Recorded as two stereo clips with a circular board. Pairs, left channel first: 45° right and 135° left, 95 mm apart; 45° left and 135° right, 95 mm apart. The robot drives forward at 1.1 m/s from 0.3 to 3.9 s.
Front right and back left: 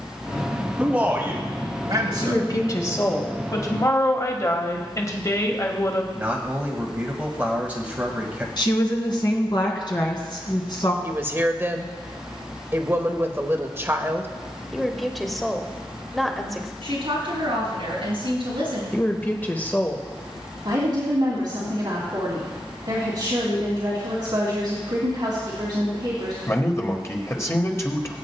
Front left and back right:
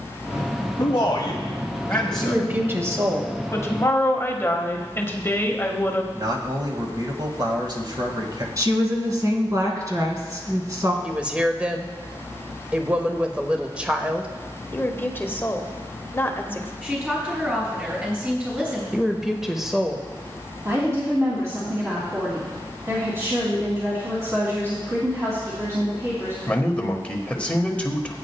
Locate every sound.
0.8 s a man speaking: 55° left, 1.5 m; by 2.4 s 140° left, 1.7 m
2.2 s a woman speaking: 60° right, 2 m; by 3.3 s 105° right, 1.9 m
3.5 s a woman speaking: 5° right, 1.6 m; by 6.0 s 10° right, 1.3 m
6.1 s a man speaking: 155° right, 2.0 m
8.6 s a woman speaking: 80° right, 2.5 m
11.0 s a woman speaking: 165° left, 0.9 m
14.7 s a woman speaking: 40° left, 1.1 m
16.8 s a woman speaking: 155° left, 5.5 m
18.9 s a woman speaking: 55° right, 0.9 m
20.6 s a woman speaking: 170° left, 3 m
26.5 s a man speaking: 20° right, 1.4 m